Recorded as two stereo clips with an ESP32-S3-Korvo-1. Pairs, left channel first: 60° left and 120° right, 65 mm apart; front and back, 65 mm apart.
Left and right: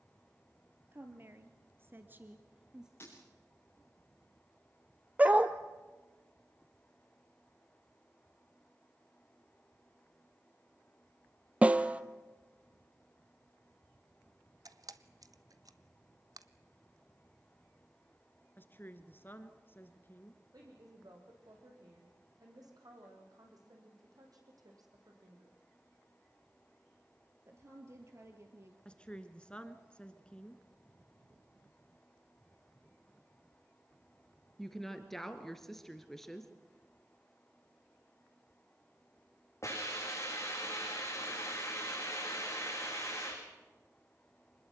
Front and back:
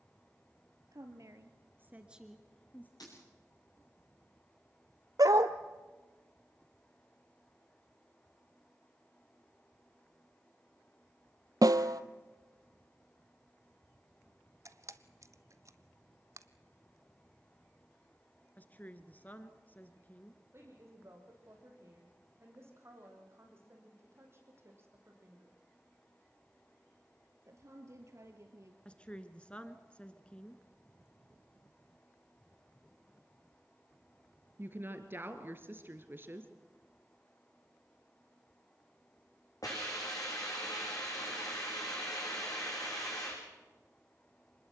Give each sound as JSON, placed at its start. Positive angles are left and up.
{"t": 0.9, "sound": "a woman speaking", "azimuth_deg": -170, "distance_m": 2.5}
{"t": 3.0, "sound": "breaking glass", "azimuth_deg": 5, "distance_m": 7.5}
{"t": 5.2, "sound": "a dog barking", "azimuth_deg": 175, "distance_m": 1.1}
{"t": 11.6, "sound": "a snare drum", "azimuth_deg": 170, "distance_m": 0.8}
{"t": 14.7, "sound": "a camera shutter", "azimuth_deg": -145, "distance_m": 0.7}
{"t": 18.6, "sound": "a woman speaking", "azimuth_deg": 35, "distance_m": 1.4}
{"t": 20.5, "sound": "a woman speaking", "azimuth_deg": -130, "distance_m": 5.0}
{"t": 27.5, "sound": "a woman speaking", "azimuth_deg": -155, "distance_m": 2.0}
{"t": 28.9, "sound": "a woman speaking", "azimuth_deg": 25, "distance_m": 1.1}
{"t": 34.6, "sound": "a woman speaking", "azimuth_deg": 145, "distance_m": 1.9}
{"t": 39.6, "sound": "a hiss", "azimuth_deg": 20, "distance_m": 7.5}